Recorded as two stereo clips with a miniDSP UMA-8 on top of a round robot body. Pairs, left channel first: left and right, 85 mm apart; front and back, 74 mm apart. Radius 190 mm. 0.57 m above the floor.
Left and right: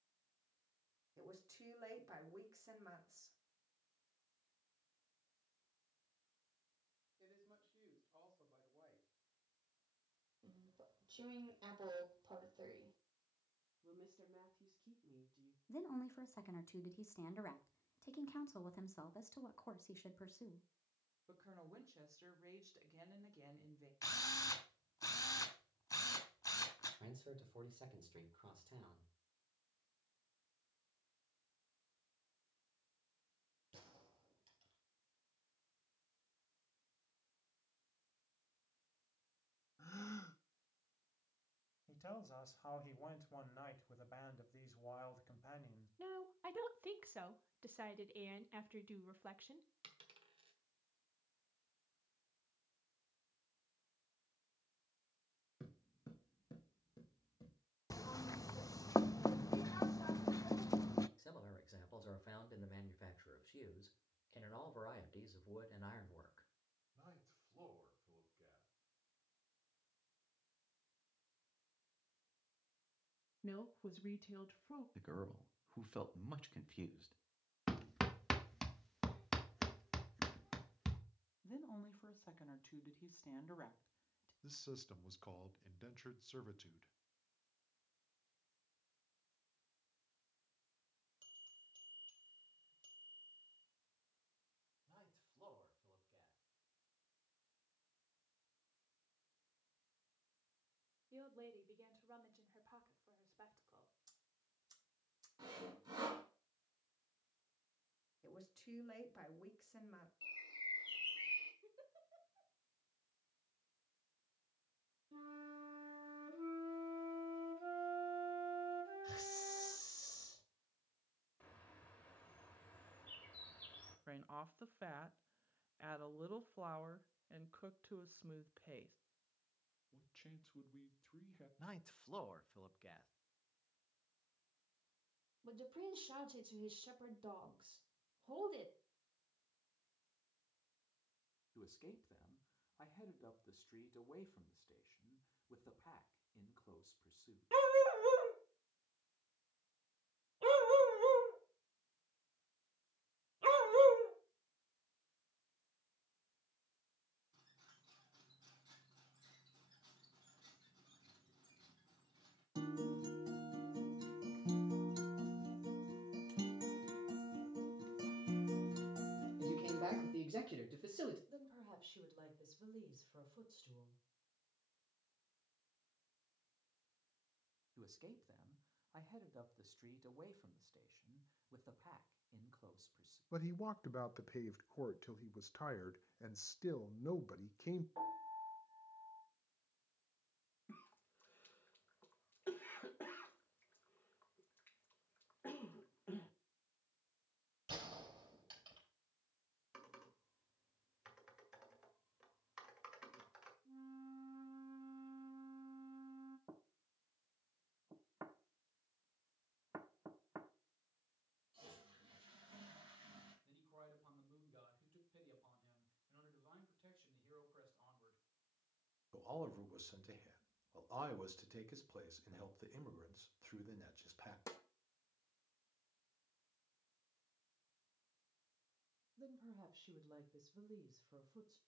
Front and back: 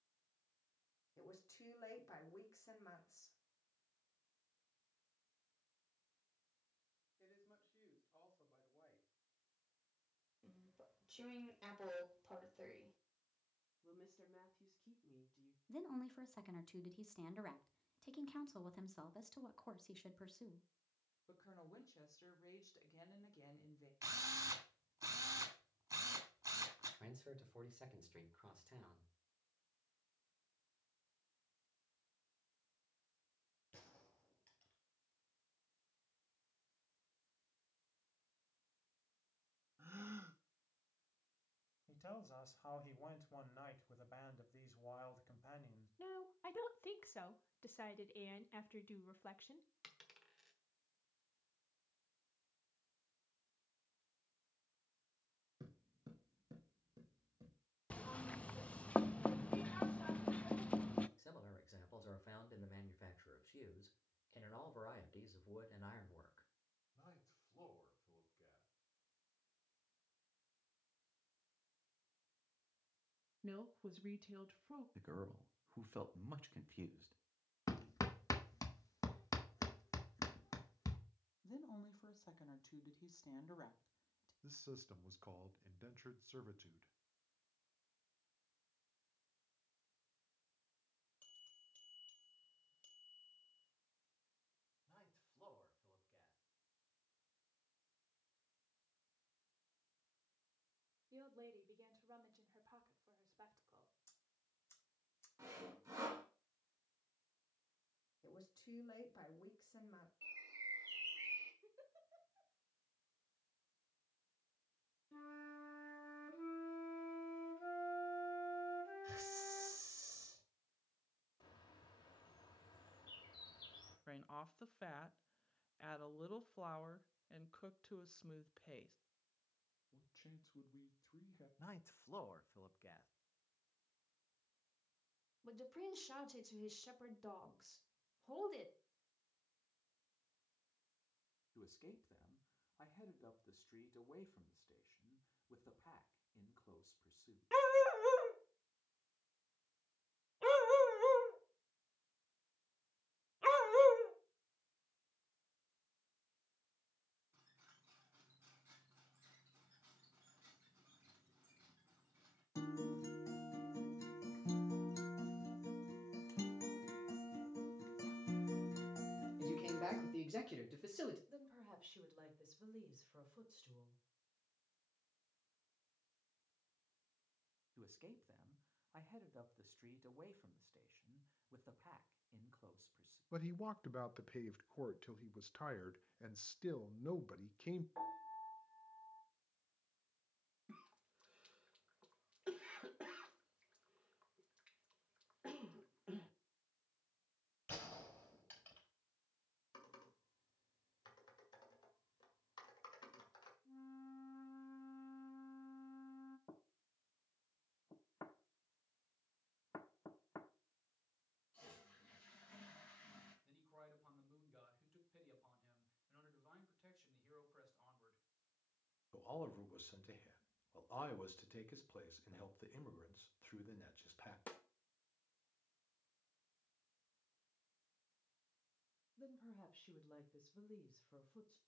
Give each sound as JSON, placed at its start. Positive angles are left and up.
{"t": 1.2, "sound": "a woman speaking", "azimuth_deg": -40, "distance_m": 2.5}
{"t": 7.2, "sound": "a woman speaking", "azimuth_deg": -60, "distance_m": 4.5}
{"t": 10.4, "sound": "chewing", "azimuth_deg": -100, "distance_m": 0.7}
{"t": 13.8, "sound": "a woman speaking", "azimuth_deg": -80, "distance_m": 1.8}
{"t": 15.7, "sound": "a woman speaking", "azimuth_deg": 80, "distance_m": 1.3}
{"t": 21.3, "sound": "a woman speaking", "azimuth_deg": -40, "distance_m": 2.0}
{"t": 24.0, "sound": "a drill", "azimuth_deg": 140, "distance_m": 2.0}
{"t": 27.0, "sound": "a man speaking", "azimuth_deg": -105, "distance_m": 2.5}
{"t": 33.7, "sound": "a gunshot", "azimuth_deg": -70, "distance_m": 2.5}
{"t": 39.8, "sound": "a gasp", "azimuth_deg": 135, "distance_m": 0.8}
{"t": 41.9, "sound": "a man speaking", "azimuth_deg": 40, "distance_m": 1.5}
{"t": 46.0, "sound": "a woman speaking", "azimuth_deg": -40, "distance_m": 1.1}
{"t": 49.8, "sound": "a dropped coin", "azimuth_deg": -95, "distance_m": 1.2}
{"t": 55.6, "sound": "footsteps", "azimuth_deg": -175, "distance_m": 0.5}
{"t": 57.9, "sound": "knocking", "azimuth_deg": 65, "distance_m": 0.5}
{"t": 61.2, "sound": "a man speaking", "azimuth_deg": 35, "distance_m": 1.5}
{"t": 67.0, "sound": "a man speaking", "azimuth_deg": -40, "distance_m": 3.5}
{"t": 73.4, "sound": "a woman speaking", "azimuth_deg": 125, "distance_m": 1.1}
{"t": 75.0, "sound": "a man speaking", "azimuth_deg": -155, "distance_m": 1.1}
{"t": 77.7, "sound": "hammering", "azimuth_deg": 5, "distance_m": 1.2}
{"t": 81.4, "sound": "a woman speaking", "azimuth_deg": 25, "distance_m": 1.2}
{"t": 84.4, "sound": "a man speaking", "azimuth_deg": 175, "distance_m": 1.1}
{"t": 91.2, "sound": "a bell", "azimuth_deg": -70, "distance_m": 4.5}
{"t": 94.9, "sound": "a man speaking", "azimuth_deg": -75, "distance_m": 4.0}
{"t": 101.1, "sound": "a woman speaking", "azimuth_deg": -145, "distance_m": 2.0}
{"t": 104.1, "sound": "ticking", "azimuth_deg": -55, "distance_m": 2.0}
{"t": 105.4, "sound": "sawing", "azimuth_deg": -130, "distance_m": 2.5}
{"t": 108.2, "sound": "a woman speaking", "azimuth_deg": 0, "distance_m": 1.6}
{"t": 110.2, "sound": "a bird", "azimuth_deg": 130, "distance_m": 0.9}
{"t": 111.6, "sound": "a giggle", "azimuth_deg": -135, "distance_m": 1.4}
{"t": 115.1, "sound": "a flute", "azimuth_deg": -70, "distance_m": 4.0}
{"t": 119.0, "sound": "a hiss", "azimuth_deg": 135, "distance_m": 1.6}
{"t": 121.4, "sound": "a bird", "azimuth_deg": 15, "distance_m": 1.3}
{"t": 124.1, "sound": "a woman speaking", "azimuth_deg": -65, "distance_m": 0.7}
{"t": 129.9, "sound": "a man speaking", "azimuth_deg": 5, "distance_m": 1.5}
{"t": 131.6, "sound": "a man speaking", "azimuth_deg": 15, "distance_m": 0.7}
{"t": 135.4, "sound": "a woman speaking", "azimuth_deg": -90, "distance_m": 1.9}
{"t": 141.6, "sound": "a man speaking", "azimuth_deg": 35, "distance_m": 1.3}
{"t": 147.5, "sound": "a dog barking", "azimuth_deg": -95, "distance_m": 1.0}
{"t": 157.3, "sound": "a squeak", "azimuth_deg": -125, "distance_m": 0.5}
{"t": 162.6, "sound": "a guitar", "azimuth_deg": -50, "distance_m": 1.4}
{"t": 169.4, "sound": "a man speaking", "azimuth_deg": -95, "distance_m": 2.0}
{"t": 171.3, "sound": "a woman speaking", "azimuth_deg": -105, "distance_m": 3.0}
{"t": 177.8, "sound": "a man speaking", "azimuth_deg": -130, "distance_m": 1.4}
{"t": 183.3, "sound": "a man speaking", "azimuth_deg": 65, "distance_m": 0.6}
{"t": 187.9, "sound": "a piano", "azimuth_deg": -100, "distance_m": 3.5}
{"t": 190.7, "sound": "a cough", "azimuth_deg": 125, "distance_m": 1.0}
{"t": 197.7, "sound": "a gunshot", "azimuth_deg": -65, "distance_m": 4.5}
{"t": 199.7, "sound": "typing on a keyboard", "azimuth_deg": -10, "distance_m": 2.0}
{"t": 203.7, "sound": "a flute", "azimuth_deg": -55, "distance_m": 0.8}
{"t": 206.5, "sound": "knocking", "azimuth_deg": -40, "distance_m": 0.7}
{"t": 211.5, "sound": "a toilet flushing", "azimuth_deg": -70, "distance_m": 2.5}
{"t": 213.4, "sound": "a man speaking", "azimuth_deg": -95, "distance_m": 4.0}
{"t": 219.1, "sound": "a man speaking", "azimuth_deg": -50, "distance_m": 1.5}
{"t": 224.5, "sound": "a snare drum", "azimuth_deg": 55, "distance_m": 1.4}
{"t": 229.2, "sound": "a woman speaking", "azimuth_deg": -70, "distance_m": 1.5}